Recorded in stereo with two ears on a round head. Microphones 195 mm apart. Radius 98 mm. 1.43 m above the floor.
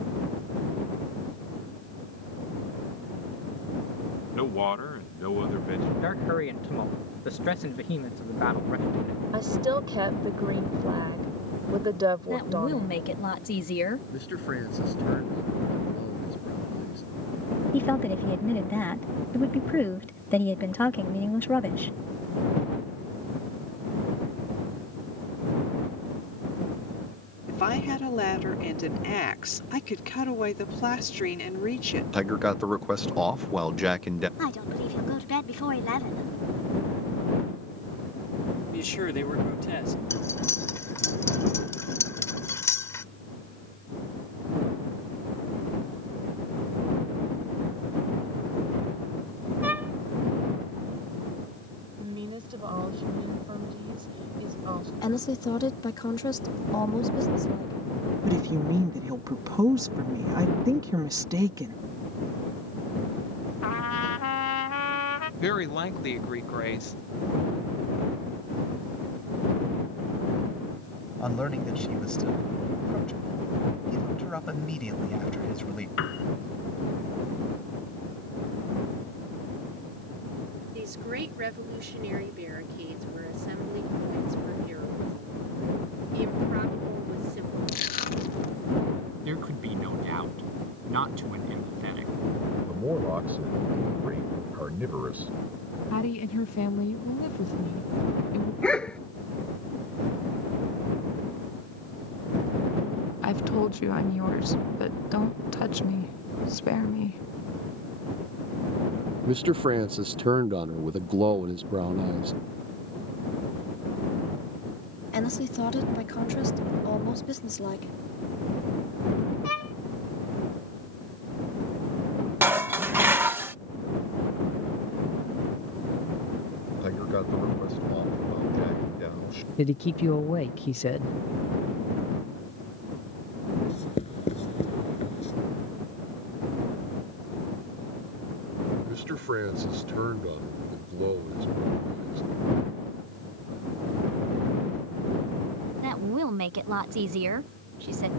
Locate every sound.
4.3 s a man speaking: 85° left; by 5.9 s 45° left (ahead or behind)
6.0 s a man speaking: 50° left (ahead or behind)
9.3 s a woman speaking: 20° right (ahead or behind)
12.3 s a woman speaking: 40° left (ahead or behind)
14.1 s a man speaking: 50° left (ahead or behind)
17.7 s a woman speaking: 10° left (ahead or behind)
27.5 s a woman speaking: 35° left (ahead or behind)
32.1 s a man speaking: centre (ahead or behind)
34.4 s a woman speaking: 80° left
38.7 s a man speaking: 40° left (ahead or behind)
40.1 s cutlery clinking: 10° left (ahead or behind)
49.6 s a violin: 5° right (ahead or behind)
52.0 s a woman speaking: 20° right (ahead or behind)
55.0 s a woman speaking: 20° left (ahead or behind)
58.3 s a woman speaking: 15° right (ahead or behind)
63.6 s a trumpet: 65° left (ahead or behind)
65.4 s a woman speaking: 50° left (ahead or behind)
71.2 s a man speaking: 5° left (ahead or behind)
76.0 s a piano: 60° left (ahead or behind)
80.7 s a woman speaking: 45° right (ahead or behind)
87.7 s crushing: 40° left (ahead or behind)
89.2 s a man speaking: 60° right (ahead or behind)
92.7 s a man speaking: 5° right (ahead or behind)
95.9 s a woman speaking: 75° left (ahead or behind)
98.6 s a dog barking: 5° left (ahead or behind)
103.2 s a woman speaking: 65° left (ahead or behind)
109.3 s a man speaking: 20° right (ahead or behind)
115.1 s a woman speaking: 50° left (ahead or behind)
119.4 s a violin: 65° left (ahead or behind)
122.4 s dishes clattering: 10° right (ahead or behind)
126.8 s a man speaking: 50° left (ahead or behind)
129.6 s a man speaking: 30° left (ahead or behind)
133.7 s writing: 30° left (ahead or behind)
138.9 s a man speaking: 50° right (ahead or behind)
145.8 s a woman speaking: 75° right (ahead or behind)